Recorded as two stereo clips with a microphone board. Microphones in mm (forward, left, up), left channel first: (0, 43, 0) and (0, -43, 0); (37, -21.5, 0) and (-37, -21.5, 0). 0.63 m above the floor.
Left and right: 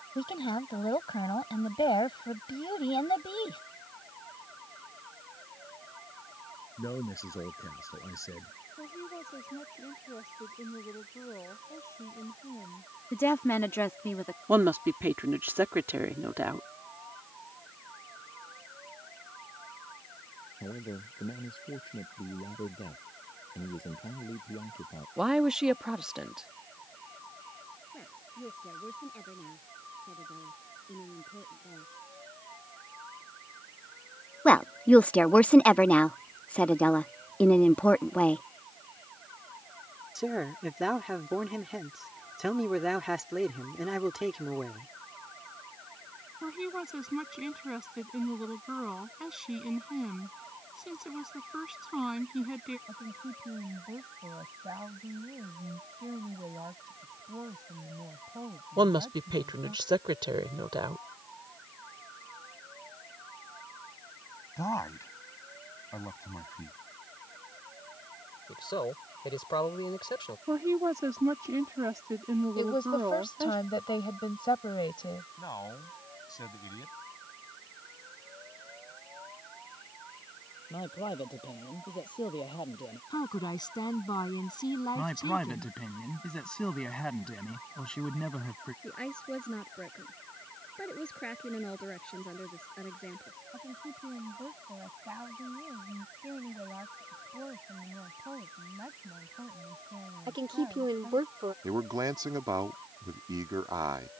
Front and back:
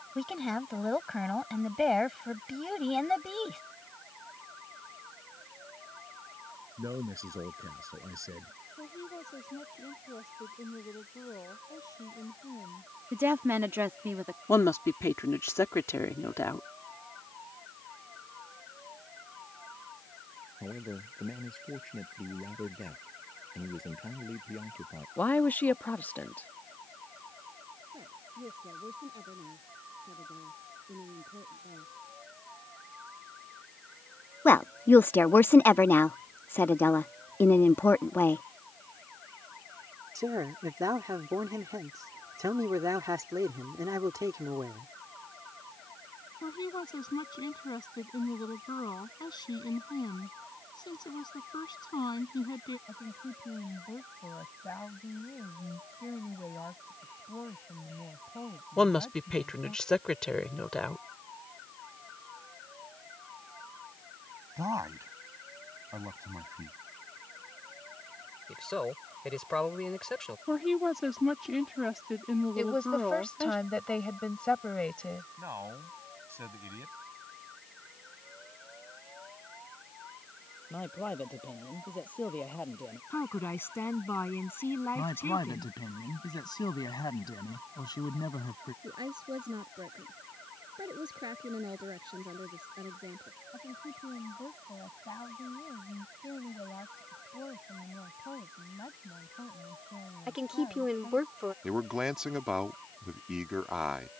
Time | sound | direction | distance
0.1 | a woman speaking | 90° left | ?
6.8 | a man speaking | 140° left | ?
8.8 | a woman speaking | 35° left | ?
13.1 | a woman speaking | 140° left | ?
14.5 | a woman speaking | 35° right | ?
20.6 | a man speaking | 85° left | ?
25.2 | a woman speaking | 20° right | ?
27.9 | a woman speaking | 165° left | ?
34.5 | a woman speaking | 30° left | ?
40.1 | a man speaking | 175° right | ?
46.4 | a woman speaking | 5° right | ?
52.9 | a woman speaking | 50° right | ?
58.8 | a woman speaking | 80° right | ?
64.6 | a man speaking | 140° left | ?
68.5 | a man speaking | 80° left | ?
70.5 | a woman speaking | 95° right | ?
72.6 | a woman speaking | 75° left | ?
75.4 | a man speaking | 125° left | ?
80.7 | a man speaking | 70° left | ?
83.1 | a woman speaking | 60° left | ?
85.0 | a man speaking | 10° left | ?
88.8 | a woman speaking | 170° left | ?
93.5 | a woman speaking | 25° right | ?
100.3 | a woman speaking | 100° right | ?
101.6 | a man speaking | 100° right | ?